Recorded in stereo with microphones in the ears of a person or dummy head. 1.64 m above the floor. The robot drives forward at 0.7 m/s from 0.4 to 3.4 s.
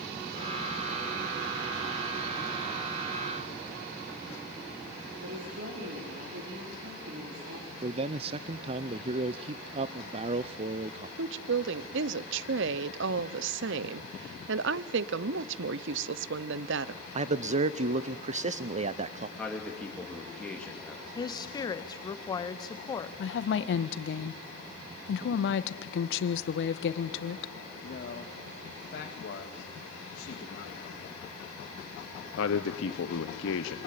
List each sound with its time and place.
5.2 s a woman speaking: 60° right (ahead or behind), 3.5 m
7.8 s a man speaking: 35° right (ahead or behind), 0.5 m
11.2 s a woman speaking: 75° right (ahead or behind), 0.7 m
17.1 s a man speaking: 35° right (ahead or behind), 0.6 m
19.4 s a man speaking: 5° left (ahead or behind), 2.5 m
21.1 s a woman speaking: 20° left (ahead or behind), 1.3 m
23.2 s a woman speaking: 70° left (ahead or behind), 1.2 m
27.8 s a man speaking: 60° left (ahead or behind), 2.5 m
32.4 s a man speaking: 70° left (ahead or behind), 1.0 m